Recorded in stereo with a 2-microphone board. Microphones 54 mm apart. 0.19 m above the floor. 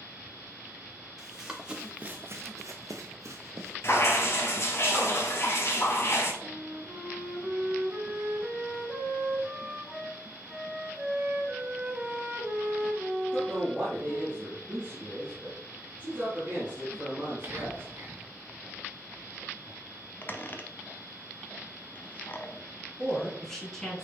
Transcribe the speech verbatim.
Don't know what it is or who she is, but she's up against it for a month's rest. Or if she can't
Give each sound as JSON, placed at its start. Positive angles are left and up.
{"t": 1.2, "sound": "running footsteps", "side_deg": 0, "distance_m": 2.0}
{"t": 3.8, "sound": "dripping", "side_deg": 55, "distance_m": 1.9}
{"t": 6.4, "sound": "a flute", "side_deg": -20, "distance_m": 1.4}
{"t": 13.3, "sound": "a woman speaking", "side_deg": -35, "distance_m": 3.0}
{"t": 17.4, "sound": "whispering", "side_deg": -40, "distance_m": 2.0}
{"t": 20.2, "sound": "a squeak", "side_deg": 35, "distance_m": 0.8}
{"t": 23.0, "sound": "a woman speaking", "side_deg": 5, "distance_m": 2.0}